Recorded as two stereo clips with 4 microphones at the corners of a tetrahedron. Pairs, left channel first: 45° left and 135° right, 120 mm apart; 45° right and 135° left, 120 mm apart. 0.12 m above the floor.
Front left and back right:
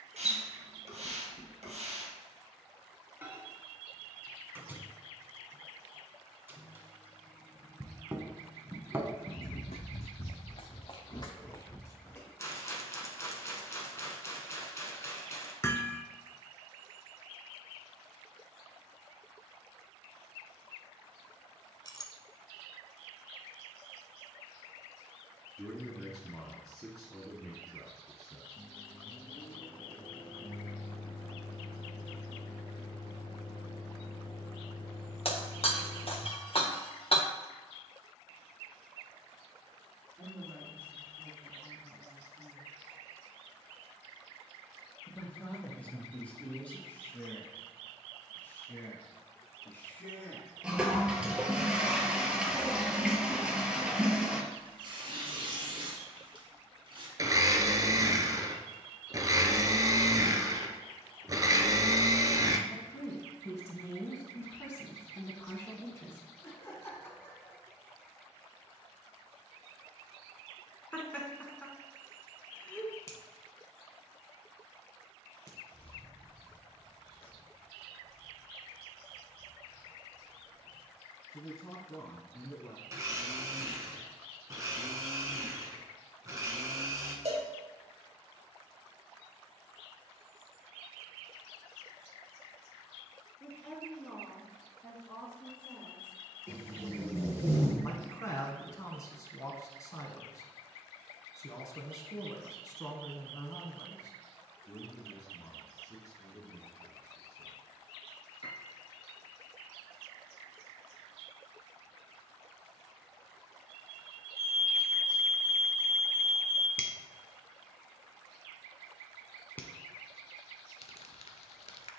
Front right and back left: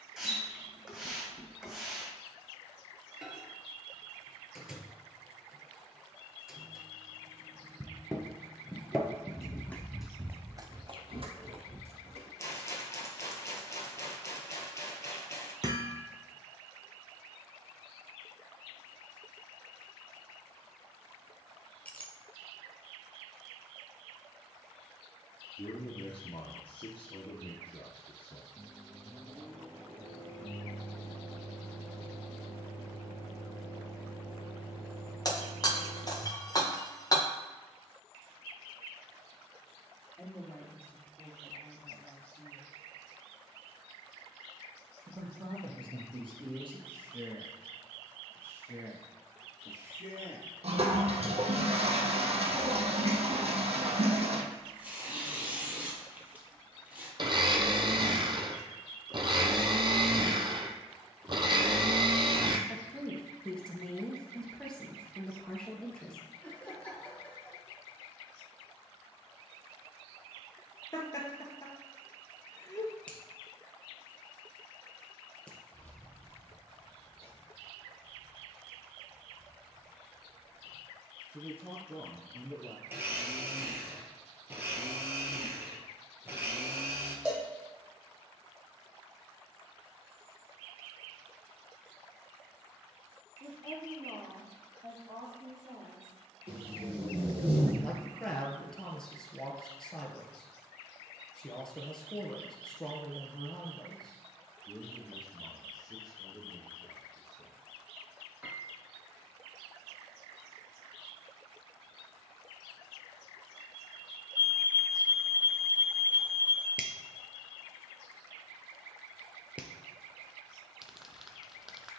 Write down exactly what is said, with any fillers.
During the next mile, six other bank drops were set. Underwriters report that Albert lost ears. But my father has not lose ears. Shit. Shit. Shit. A poet creates names and persons and the partial interest. So they talked on in the left. With every law, as Austin says. Like the crowd, the Thomases walks sideways. She also has forelegs stronger than her hind legs. During the next mile, six other bank drops were set.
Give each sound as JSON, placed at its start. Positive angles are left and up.
{"t": 0.2, "sound": "a splash", "azimuth_deg": -140, "distance_m": 2.0}
{"t": 3.2, "sound": "a microwave", "azimuth_deg": -155, "distance_m": 1.0}
{"t": 9.4, "sound": "running footsteps", "azimuth_deg": 15, "distance_m": 1.1}
{"t": 12.4, "sound": "a rattle", "azimuth_deg": 0, "distance_m": 1.2}
{"t": 15.6, "sound": "hammering", "azimuth_deg": 105, "distance_m": 0.8}
{"t": 21.9, "sound": "a clink", "azimuth_deg": 25, "distance_m": 0.8}
{"t": 25.6, "sound": "a man speaking", "azimuth_deg": -45, "distance_m": 1.5}
{"t": 28.6, "sound": "a microwave", "azimuth_deg": 70, "distance_m": 1.3}
{"t": 35.2, "sound": "breaking glass", "azimuth_deg": 10, "distance_m": 1.9}
{"t": 40.2, "sound": "a woman speaking", "azimuth_deg": -100, "distance_m": 1.7}
{"t": 45.1, "sound": "a man speaking", "azimuth_deg": 120, "distance_m": 2.0}
{"t": 46.9, "sound": "a man speaking", "azimuth_deg": 100, "distance_m": 1.8}
{"t": 50.6, "sound": "a toilet flushing", "azimuth_deg": 145, "distance_m": 1.0}
{"t": 54.5, "sound": "tearing paper", "azimuth_deg": -155, "distance_m": 1.6}
{"t": 57.2, "sound": "a blender", "azimuth_deg": 170, "distance_m": 0.8}
{"t": 62.7, "sound": "a woman speaking", "azimuth_deg": 30, "distance_m": 1.6}
{"t": 66.4, "sound": "laughter", "azimuth_deg": 15, "distance_m": 1.8}
{"t": 70.9, "sound": "laughter", "azimuth_deg": -20, "distance_m": 1.4}
{"t": 73.1, "sound": "a finger snap", "azimuth_deg": 20, "distance_m": 1.4}
{"t": 75.7, "sound": "keys jangling", "azimuth_deg": 30, "distance_m": 1.8}
{"t": 81.3, "sound": "a man speaking", "azimuth_deg": 75, "distance_m": 1.2}
{"t": 82.9, "sound": "a blender", "azimuth_deg": -170, "distance_m": 1.3}
{"t": 87.2, "sound": "a cowbell", "azimuth_deg": -150, "distance_m": 2.5}
{"t": 93.4, "sound": "a woman speaking", "azimuth_deg": 120, "distance_m": 2.5}
{"t": 96.5, "sound": "tape being pulled", "azimuth_deg": 155, "distance_m": 2.0}
{"t": 97.8, "sound": "a man speaking", "azimuth_deg": 35, "distance_m": 1.3}
{"t": 104.7, "sound": "a man speaking", "azimuth_deg": 55, "distance_m": 1.6}
{"t": 108.4, "sound": "a piano", "azimuth_deg": 60, "distance_m": 1.5}
{"t": 114.3, "sound": "a fire alarm", "azimuth_deg": -165, "distance_m": 2.5}
{"t": 116.8, "sound": "a finger snap", "azimuth_deg": 80, "distance_m": 0.9}
{"t": 120.8, "sound": "crumpling", "azimuth_deg": 50, "distance_m": 0.6}